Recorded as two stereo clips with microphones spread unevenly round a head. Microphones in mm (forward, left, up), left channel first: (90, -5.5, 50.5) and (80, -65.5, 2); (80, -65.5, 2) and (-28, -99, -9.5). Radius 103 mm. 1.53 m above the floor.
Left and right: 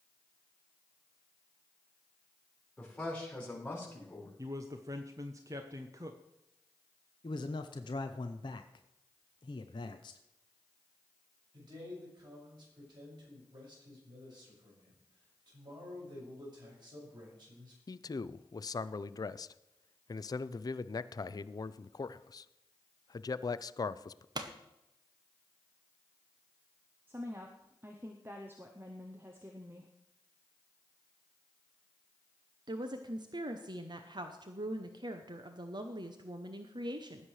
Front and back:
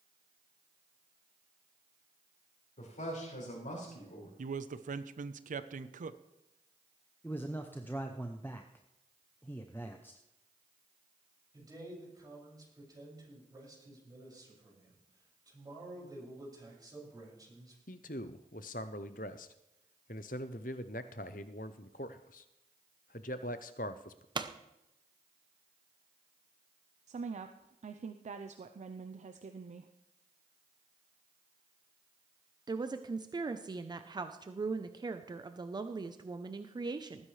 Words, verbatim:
The flesh has a musky odor. He was the Frenchman's Captain Cook. It was enough to drive one back. He advanced. Today the Commons pretend to wrest his minister from him. Tomorrow they will attack some branches. He, too, was somberly dressed, and instead of the vivid necktie he had worn from the courthouse, a jet-black scarf was put. Summing up, I think that is what Redmond has given me. There was a conspiracy in that house to ruin the character of the loveliest woman in creation.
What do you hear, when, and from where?
2.8 s a man speaking: 10° left, 5 m; by 4.3 s 25° left, 6.5 m
4.4 s a man speaking: 160° right, 0.8 m
7.2 s a man speaking: 100° left, 0.5 m
11.5 s a man speaking: 105° right, 6.5 m
17.9 s a man speaking: 50° left, 0.5 m
24.4 s a pop: 110° right, 1.0 m
27.1 s a woman speaking: 145° right, 0.7 m
32.7 s a woman speaking: 105° right, 0.8 m